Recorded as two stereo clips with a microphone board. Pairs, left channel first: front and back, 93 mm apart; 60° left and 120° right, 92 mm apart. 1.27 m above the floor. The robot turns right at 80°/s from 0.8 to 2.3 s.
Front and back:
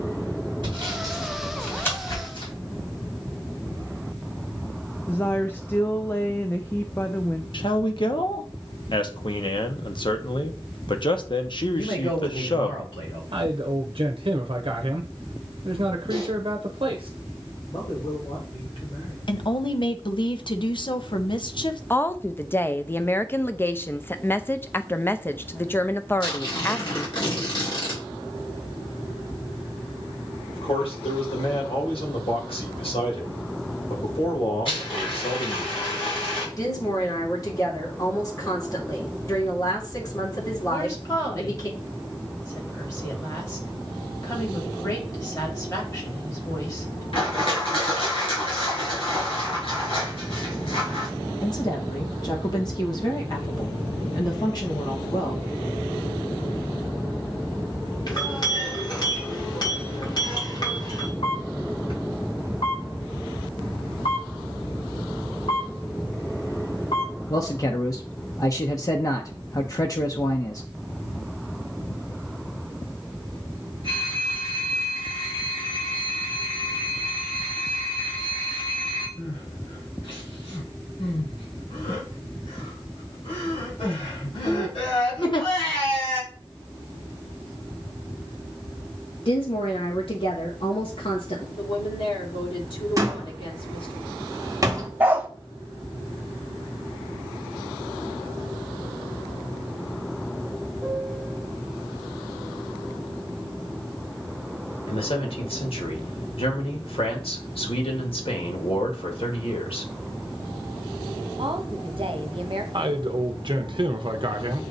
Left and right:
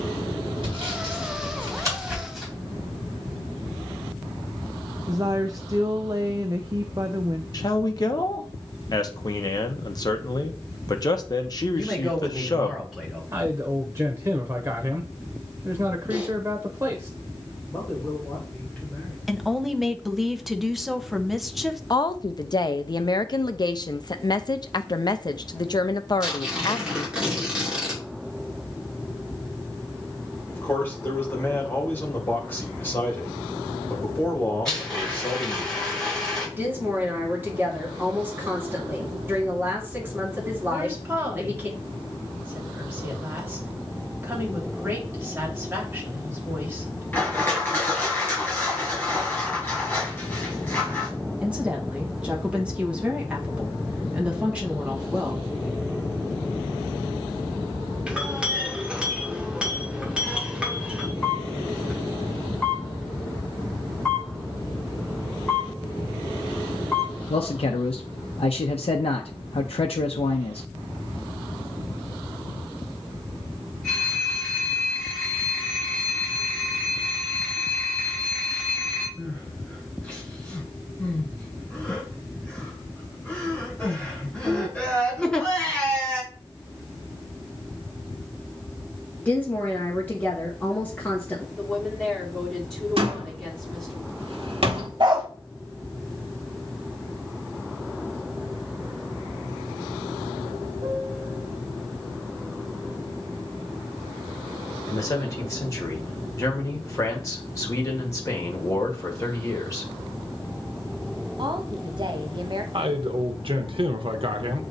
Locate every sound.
0.6 s sawing: 150° right, 3 m; by 2.5 s 30° right, 3 m
5.1 s a woman speaking: 65° right, 0.5 m
7.5 s a man speaking: 20° left, 0.9 m
11.8 s a man speaking: 30° right, 4 m
13.3 s a man speaking: 175° right, 0.8 m
16.1 s typing on a keyboard: 45° right, 5 m
17.7 s a man speaking: 15° right, 2.5 m
19.3 s a woman speaking: 30° right, 0.8 m
21.9 s a woman speaking: 55° left, 0.5 m
26.2 s tearing paper: 40° right, 2.5 m
30.5 s a man speaking: 10° right, 2.5 m
34.6 s a blender: 20° right, 3.5 m
36.6 s a woman speaking: 50° right, 2.5 m
40.7 s a woman speaking: 50° right, 3 m
47.1 s crushing: 10° right, 4 m
51.4 s a woman speaking: 40° right, 1.8 m
58.1 s a clink: 40° right, 1.8 m
61.2 s a camera shutter: 20° right, 4 m
67.3 s a man speaking: 50° left, 0.7 m
73.8 s a phone ringing: 20° right, 3.5 m
79.2 s crying: 15° right, 4.5 m
85.2 s a giggle: 20° right, 1.0 m
89.2 s a woman speaking: 15° right, 1.1 m
91.6 s a woman speaking: 25° right, 3 m
93.0 s a door slam: 125° right, 1.3 m
95.0 s a dog barking: 120° right, 1.4 m
100.8 s a piano: 65° right, 1.3 m
104.9 s a man speaking: straight ahead, 1.7 m
111.4 s a woman speaking: 155° right, 1.2 m
112.7 s a man speaking: 145° right, 1.0 m